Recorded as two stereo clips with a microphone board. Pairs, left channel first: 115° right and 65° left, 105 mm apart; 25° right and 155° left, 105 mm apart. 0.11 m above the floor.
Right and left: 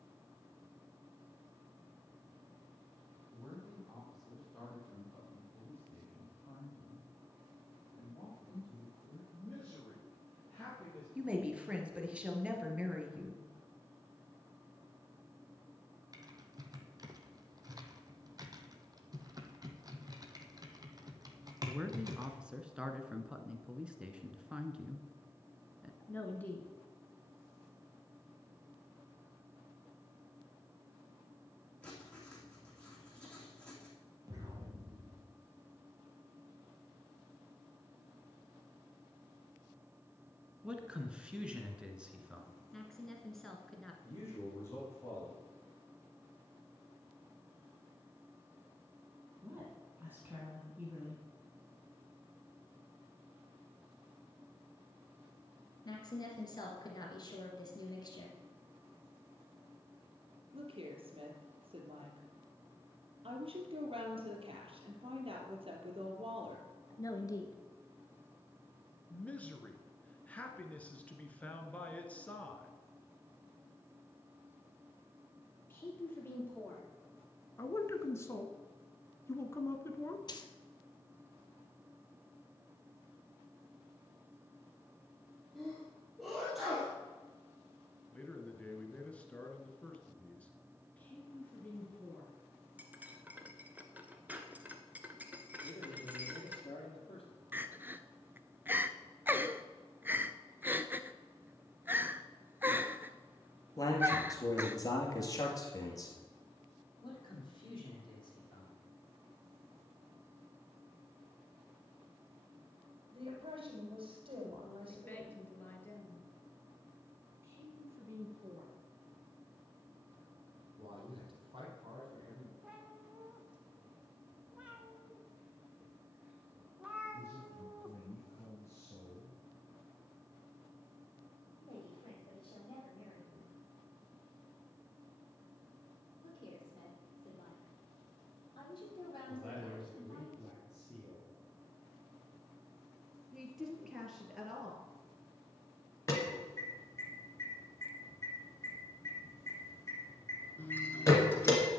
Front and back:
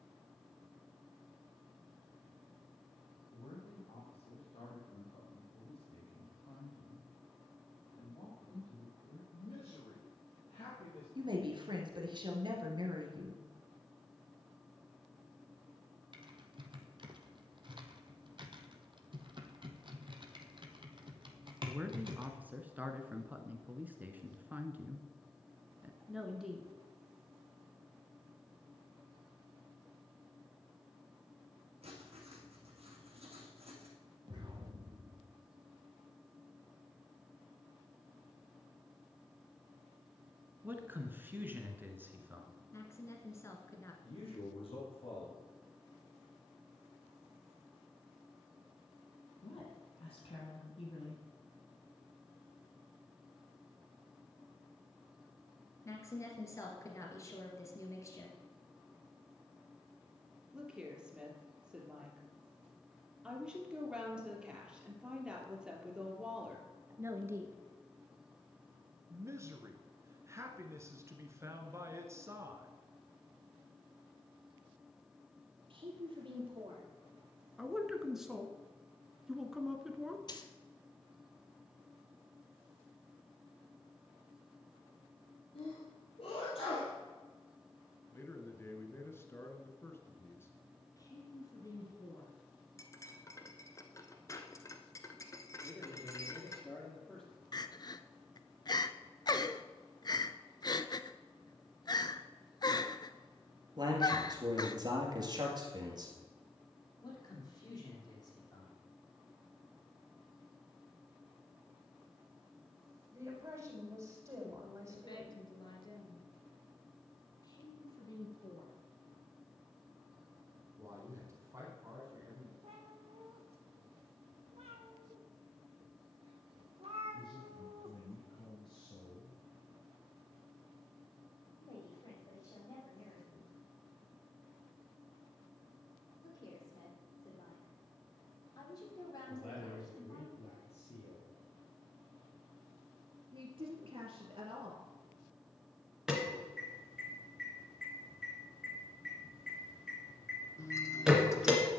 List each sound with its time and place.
3.3 s a man speaking: 10° right, 4.5 m; by 9.2 s 70° right, 6 m
9.3 s a man speaking: 35° right, 5 m
11.2 s a woman speaking: 140° left, 2 m
16.1 s typing on a keyboard: 120° left, 1.1 m
21.6 s a man speaking: 125° left, 1.1 m
26.0 s a woman speaking: 130° right, 1.3 m
31.8 s writing: 170° left, 3.5 m
34.3 s an explosion: 120° left, 1.9 m
40.6 s a man speaking: 130° left, 1.4 m
42.7 s a woman speaking: 30° right, 1.3 m
44.0 s a man speaking: 50° right, 5 m
49.4 s a woman speaking: 5° right, 4 m
55.9 s a woman speaking: 75° right, 2.5 m
60.5 s a woman speaking: 75° left, 3 m
66.9 s a woman speaking: 150° right, 1.4 m
69.1 s a man speaking: 175° right, 1.5 m
75.7 s a woman speaking: straight behind, 3.5 m
77.6 s a man speaking: 120° right, 1.2 m
80.3 s a dropped coin: 70° right, 1.0 m
85.5 s a sneeze: 20° right, 3 m
88.1 s a man speaking: 50° right, 1.5 m
91.0 s a woman speaking: 45° right, 1.7 m
92.8 s cutlery clinking: 5° left, 1.1 m
95.6 s a man speaking: 100° right, 3 m
97.5 s crying: 5° left, 0.6 m
103.8 s a man speaking: 165° right, 2.5 m
107.0 s a man speaking: 70° right, 4.5 m
113.1 s a woman speaking: 100° left, 4 m
114.9 s a woman speaking: 45° right, 2.5 m
117.4 s a woman speaking: 10° left, 2.5 m
120.8 s a man speaking: 95° left, 4 m
122.6 s a cat meowing: 145° left, 1.7 m
127.1 s a man speaking: 50° right, 3 m
131.6 s a woman speaking: 75° right, 5 m
136.2 s a woman speaking: 70° right, 5 m
139.3 s a man speaking: 15° right, 5 m
143.3 s a woman speaking: 155° left, 2 m
146.1 s an alarm: 125° right, 2.5 m
150.6 s a microwave: 55° right, 1.3 m